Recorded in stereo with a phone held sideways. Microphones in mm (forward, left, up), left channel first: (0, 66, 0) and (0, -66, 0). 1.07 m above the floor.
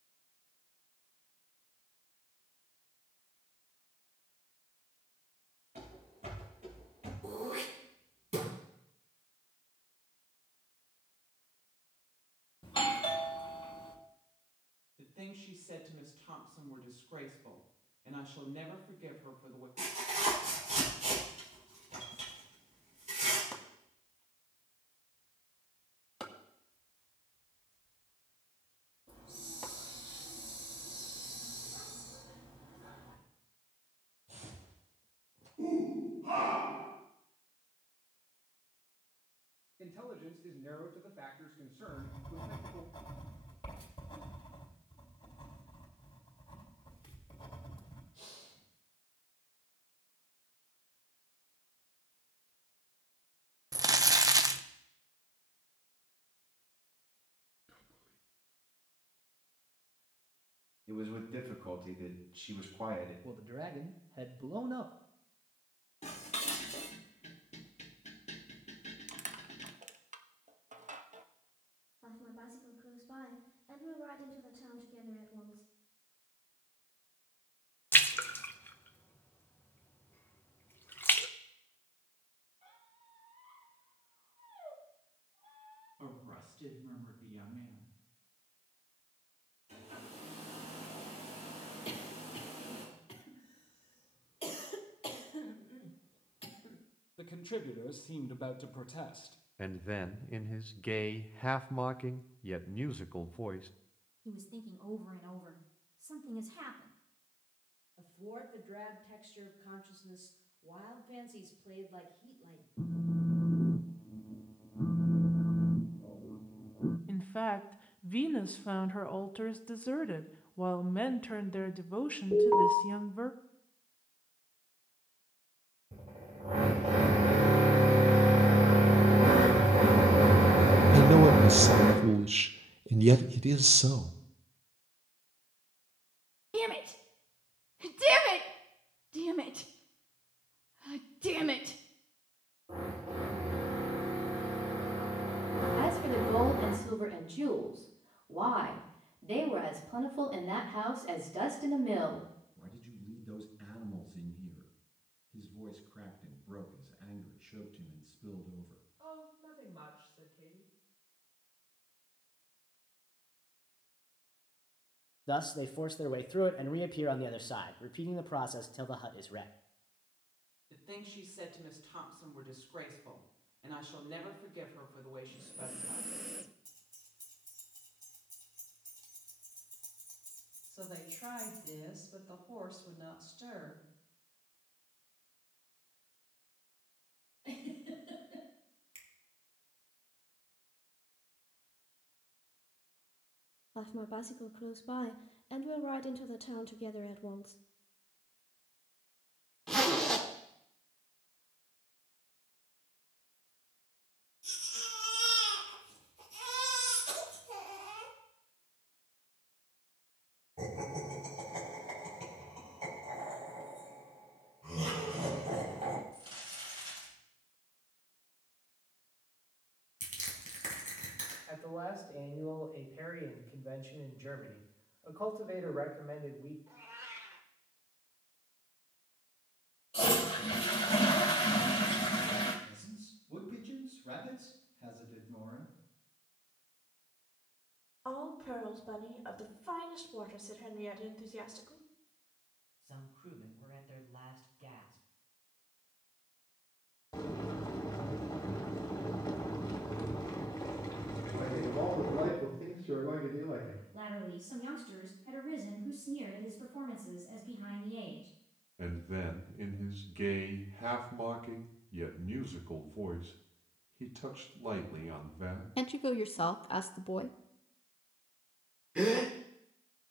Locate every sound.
5.8 s running footsteps: 80° right, 6 m; by 7.1 s 75° right (ahead or behind), 6 m
7.2 s throat clearing: 60° right (ahead or behind), 3.5 m
12.6 s a doorbell: 40° left (ahead or behind), 1.5 m
15.0 s a woman speaking: 70° right (ahead or behind), 5 m
19.8 s tearing paper: 70° right (ahead or behind), 5 m
23.5 s chopping: 5° left (ahead or behind), 1.7 m
29.1 s a hiss: 50° right (ahead or behind), 6.5 m
34.3 s footsteps: 60° right (ahead or behind), 2 m; by 35.5 s 65° right (ahead or behind), 2.5 m
35.6 s a shout: 65° right (ahead or behind), 4.5 m
39.8 s a man speaking: 25° right (ahead or behind), 2.5 m
41.9 s writing: 40° left (ahead or behind), 3.5 m
48.1 s breathing: 80° right, 5 m
53.7 s crumpling: 25° right (ahead or behind), 0.6 m
57.7 s whispering: centre (ahead or behind), 1.2 m
60.9 s a man speaking: 40° right (ahead or behind), 2.5 m
63.2 s a man speaking: 30° right (ahead or behind), 0.8 m
66.0 s dishes clattering: 55° left (ahead or behind), 1.2 m
69.1 s crushing: 70° right (ahead or behind), 0.6 m
72.0 s a woman speaking: 15° right (ahead or behind), 3.5 m
77.9 s a splash: 15° left (ahead or behind), 0.6 m
82.6 s a squeak: 65° right (ahead or behind), 6.5 m
86.0 s a woman speaking: 70° right (ahead or behind), 8 m
89.7 s a hair dryer: 65° right (ahead or behind), 7 m
91.8 s a cough: 45° left (ahead or behind), 2.5 m
97.2 s a man speaking: 40° left (ahead or behind), 1.0 m
99.6 s a man speaking: 10° left (ahead or behind), 0.5 m
104.2 s a woman speaking: 25° right (ahead or behind), 1.9 m
108.0 s a woman speaking: 65° right (ahead or behind), 3 m
112.8 s a phone buzzing: 20° left (ahead or behind), 0.5 m
117.1 s a woman speaking: 10° left (ahead or behind), 0.6 m
122.3 s an alarm: 5° right (ahead or behind), 4.5 m
125.9 s a drill: 65° right (ahead or behind), 4 m
130.9 s a man speaking: 55° right (ahead or behind), 0.6 m
136.5 s a shout: 10° right (ahead or behind), 0.6 m
142.7 s a drill: 55° right (ahead or behind), 2.5 m
145.8 s a woman speaking: 50° right (ahead or behind), 3 m
152.6 s a man speaking: 5° right (ahead or behind), 5.5 m
159.0 s a woman speaking: 40° right (ahead or behind), 4 m
165.3 s a man speaking: 35° left (ahead or behind), 0.7 m
170.7 s a woman speaking: 40° right (ahead or behind), 3.5 m
175.3 s breathing: 5° right (ahead or behind), 0.5 m
176.7 s keys jangling: 30° right (ahead or behind), 2 m
180.7 s a woman speaking: 35° right (ahead or behind), 4.5 m
187.4 s a giggle: 45° right (ahead or behind), 8 m
188.9 s a finger snap: 50° right (ahead or behind), 2 m
193.8 s a woman speaking: 50° left (ahead or behind), 0.8 m
199.7 s a zipper: 5° left (ahead or behind), 2.0 m
204.4 s a baby crying: 75° right (ahead or behind), 7 m
210.6 s laughter: 60° right (ahead or behind), 6 m
216.1 s crumpling: 40° right (ahead or behind), 5.5 m
220.0 s crushing: 75° right (ahead or behind), 3 m
221.5 s a man speaking: 25° right (ahead or behind), 4 m
226.7 s a cat meowing: 20° right (ahead or behind), 1.5 m
229.9 s a toilet flushing: 45° left (ahead or behind), 2.5 m
232.7 s a man speaking: 80° right, 7 m
238.1 s a woman speaking: 5° right (ahead or behind), 3.5 m
242.8 s a man speaking: 80° right, 8.5 m
247.1 s boiling: 30° left (ahead or behind), 1.8 m
251.3 s a man speaking: 60° right (ahead or behind), 3.5 m
253.9 s a woman speaking: 85° right, 8 m
258.8 s a man speaking: 60° right (ahead or behind), 1.4 m
265.8 s a woman speaking: 45° left (ahead or behind), 0.6 m
268.9 s a gasp: 10° right (ahead or behind), 2.5 m